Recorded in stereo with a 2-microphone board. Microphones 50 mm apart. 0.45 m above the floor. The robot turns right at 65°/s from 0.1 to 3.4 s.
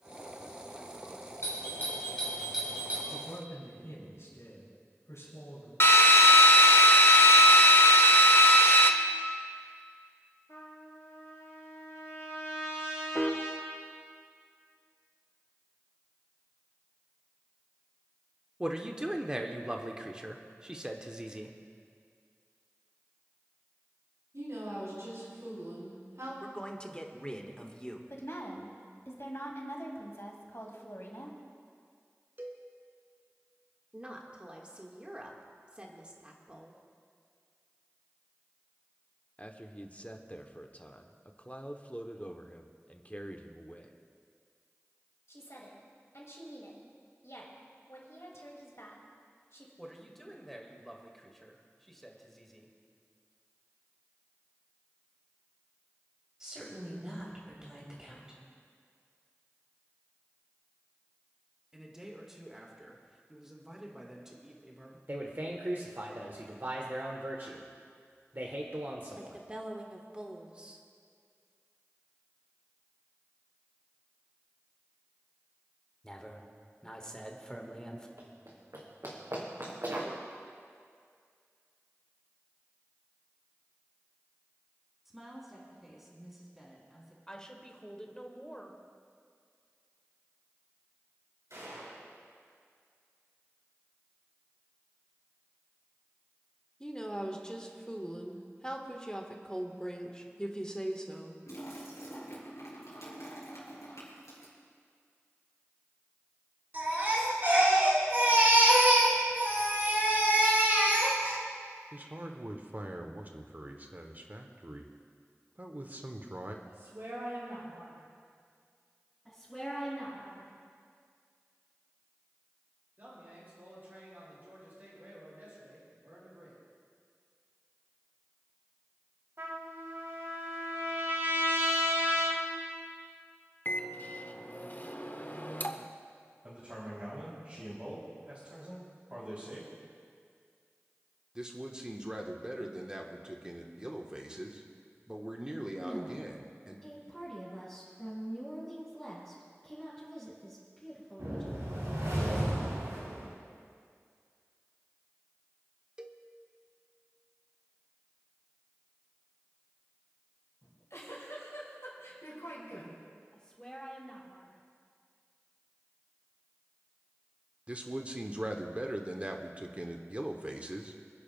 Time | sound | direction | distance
1.4 | a doorbell | 60° left (ahead or behind) | 5.5 m
3.1 | a man speaking | 70° left (ahead or behind) | 4.5 m
5.8 | a drill | 50° left (ahead or behind) | 0.8 m
10.5 | a trumpet | 60° left (ahead or behind) | 5.5 m
13.2 | a piano | 10° left (ahead or behind) | 0.5 m
18.6 | a man speaking | 15° right (ahead or behind) | 0.8 m
24.3 | a woman speaking | 70° right (ahead or behind) | 5 m
26.4 | a man speaking | 20° left (ahead or behind) | 1.2 m
28.1 | a woman speaking | 60° left (ahead or behind) | 2 m
32.4 | a cowbell | 45° right (ahead or behind) | 1.4 m
33.9 | a woman speaking | 25° right (ahead or behind) | 1.3 m
39.4 | a man speaking | 30° left (ahead or behind) | 0.8 m
45.3 | a woman speaking | 65° left (ahead or behind) | 2 m
49.8 | a man speaking | 5° left (ahead or behind) | 1.7 m
56.4 | a woman speaking | 15° right (ahead or behind) | 2.5 m
61.7 | a man speaking | 10° right (ahead or behind) | 1.3 m
65.1 | a man speaking | 45° right (ahead or behind) | 1.1 m
69.2 | a woman speaking | 20° right (ahead or behind) | 1.2 m
76.0 | a man speaking | 15° left (ahead or behind) | 1.3 m
78.2 | running footsteps | 75° right (ahead or behind) | 2.5 m
85.0 | a woman speaking | 5° right (ahead or behind) | 3.5 m
87.3 | a woman speaking | 15° left (ahead or behind) | 1.2 m
91.5 | a gunshot | 75° right (ahead or behind) | 6 m
96.8 | a woman speaking | 15° left (ahead or behind) | 1.2 m
101.5 | a splash | 80° left | 4 m
106.7 | a baby crying | 40° right (ahead or behind) | 5 m
111.9 | a man speaking | 35° right (ahead or behind) | 0.9 m
116.7 | a woman speaking | 65° right (ahead or behind) | 2.5 m
119.2 | a woman speaking | 5° left (ahead or behind) | 4.5 m
123.0 | a man speaking | 40° right (ahead or behind) | 5.5 m
129.4 | a trumpet | 55° right (ahead or behind) | 2.5 m
133.7 | a microwave | 40° left (ahead or behind) | 0.6 m
136.4 | a man speaking | 25° right (ahead or behind) | 3 m
141.3 | a man speaking | 15° right (ahead or behind) | 1.0 m
145.8 | a woman speaking | 15° left (ahead or behind) | 5 m
151.2 | a whoosh | 85° right | 5.5 m
156.0 | a cowbell | 20° right (ahead or behind) | 0.7 m
160.6 | a giggle | 75° left (ahead or behind) | 4 m
163.3 | a woman speaking | 20° left (ahead or behind) | 1.4 m
167.7 | a man speaking | 25° right (ahead or behind) | 0.8 m